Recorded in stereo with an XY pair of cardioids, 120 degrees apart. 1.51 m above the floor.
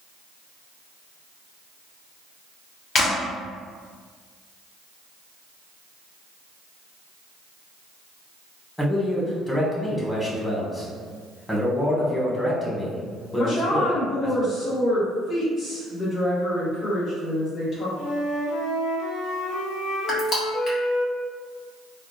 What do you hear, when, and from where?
3.0 s a clap: 45° left, 1.0 m
8.8 s a man speaking: 10° left, 1.3 m
13.4 s a woman speaking: 45° left, 1.9 m
18.0 s a flute: 65° left, 0.7 m
20.1 s crushing: 50° left, 1.6 m